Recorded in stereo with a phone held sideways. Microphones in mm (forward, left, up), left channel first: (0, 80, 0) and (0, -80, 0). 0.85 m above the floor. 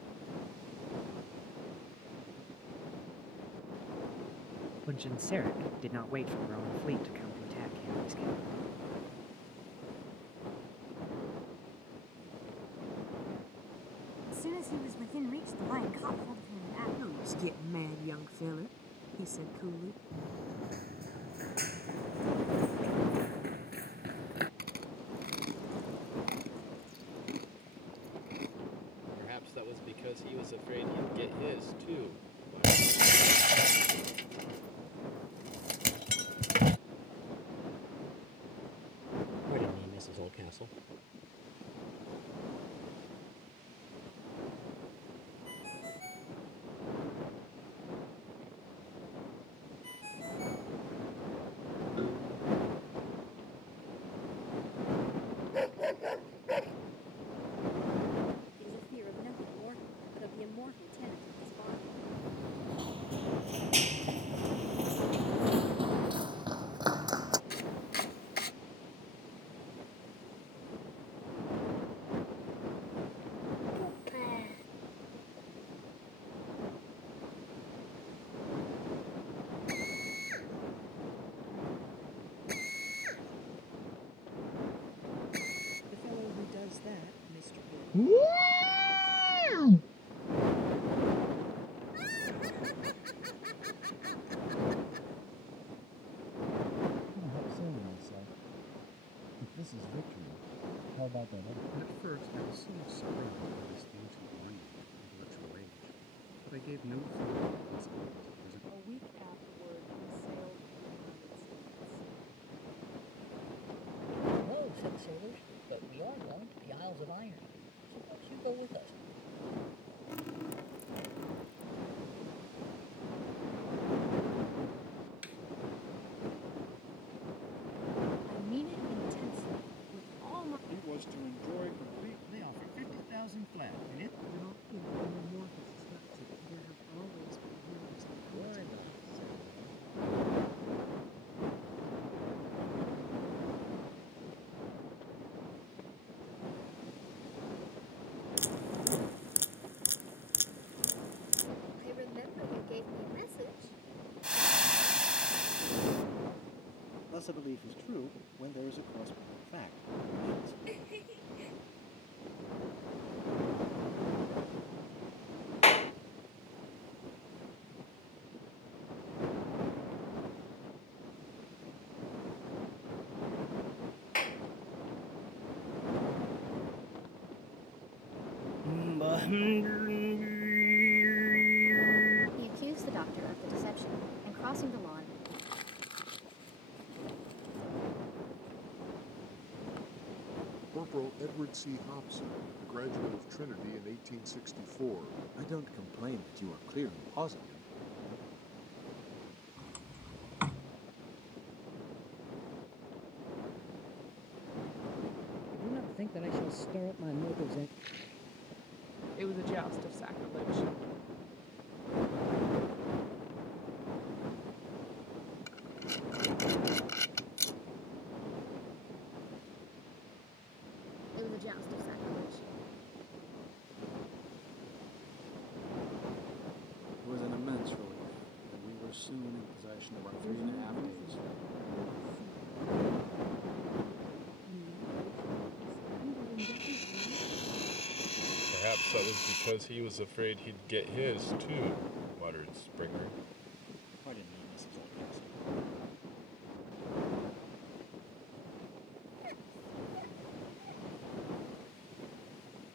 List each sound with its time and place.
4.9 s a man speaking: 5° right (ahead or behind)
14.3 s a woman speaking: 15° right (ahead or behind)
17.0 s a woman speaking: 20° right (ahead or behind)
20.1 s running footsteps: 70° right (ahead or behind); by 24.5 s 80° right
24.6 s chewing: 85° right
29.2 s a man speaking: 60° right (ahead or behind)
32.6 s breaking glass: 65° right (ahead or behind)
39.5 s a man speaking: 75° right (ahead or behind)
45.5 s a ringtone: 40° right (ahead or behind)
52.0 s a piano: 30° right (ahead or behind)
55.5 s a dog barking: centre (ahead or behind)
58.6 s a woman speaking: 60° left (ahead or behind)
62.1 s running footsteps: 20° right (ahead or behind); by 67.4 s 25° right (ahead or behind)
67.5 s chopping: 80° left
73.8 s a child speaking: 65° left (ahead or behind)
79.7 s a drill: 85° right
85.9 s a woman speaking: 85° right
87.9 s a scream: 20° left (ahead or behind)
91.9 s laughter: 80° right
97.0 s a man speaking: 55° right (ahead or behind)
101.7 s a man speaking: 85° right
108.7 s a woman speaking: 35° right (ahead or behind)
114.4 s a man speaking: 65° right (ahead or behind)
120.1 s dripping: 15° left (ahead or behind)
125.2 s a snare drum: 10° right (ahead or behind)
128.3 s a woman speaking: 5° right (ahead or behind)
130.7 s a man speaking: 60° left (ahead or behind)
132.3 s a man speaking: 70° right (ahead or behind)
134.2 s a woman speaking: 20° right (ahead or behind)
136.4 s a woman speaking: 25° left (ahead or behind)
138.3 s a man speaking: 60° right (ahead or behind)
148.4 s dripping: 15° right (ahead or behind)
151.8 s a woman speaking: 65° right (ahead or behind)
154.2 s frying: 5° right (ahead or behind)
157.1 s a man speaking: 45° left (ahead or behind)
160.7 s a giggle: 60° right (ahead or behind)
165.6 s a clap: 40° left (ahead or behind)
174.2 s a clap: 55° left (ahead or behind)
178.6 s singing: 50° right (ahead or behind)
182.4 s a woman speaking: 20° right (ahead or behind)
185.2 s crumpling: 30° left (ahead or behind)
190.7 s a man speaking: 20° right (ahead or behind)
195.4 s a man speaking: 20° right (ahead or behind)
199.6 s a sliding door: 15° right (ahead or behind)
205.5 s a man speaking: centre (ahead or behind)
207.8 s a rattle: 85° right
209.2 s a woman speaking: 5° left (ahead or behind)
215.5 s breathing: 20° left (ahead or behind)
221.2 s a woman speaking: 25° right (ahead or behind)
227.0 s a man speaking: 30° right (ahead or behind)
230.2 s a woman speaking: 60° right (ahead or behind)
236.4 s cutlery clinking: 40° left (ahead or behind)
238.5 s a man speaking: 60° right (ahead or behind)
244.0 s a man speaking: 45° left (ahead or behind)
249.1 s a squeak: 90° right